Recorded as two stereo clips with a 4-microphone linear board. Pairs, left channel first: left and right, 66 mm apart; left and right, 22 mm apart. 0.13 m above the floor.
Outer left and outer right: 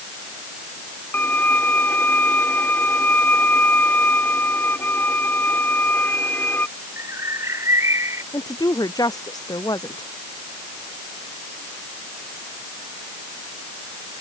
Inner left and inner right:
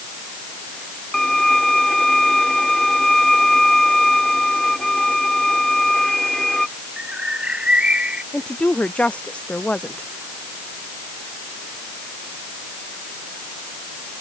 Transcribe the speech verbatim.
And to do her justice, there wasn't.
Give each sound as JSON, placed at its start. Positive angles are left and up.
{"t": 1.1, "sound": "a violin", "side_deg": 30}
{"t": 7.0, "sound": "a bird", "side_deg": -45}
{"t": 8.3, "sound": "a woman speaking", "side_deg": 75}